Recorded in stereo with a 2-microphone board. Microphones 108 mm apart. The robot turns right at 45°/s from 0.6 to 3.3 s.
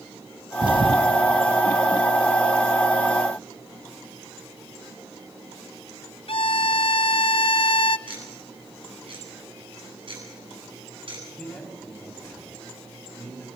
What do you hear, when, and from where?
0.6 s a thud: 50° right (ahead or behind), 2.5 m; by 1.0 s 60° right (ahead or behind), 2.5 m
6.3 s a violin: 55° left (ahead or behind), 0.8 m
8.1 s ticking: 50° right (ahead or behind), 9.5 m
11.3 s a man speaking: 10° left (ahead or behind), 8 m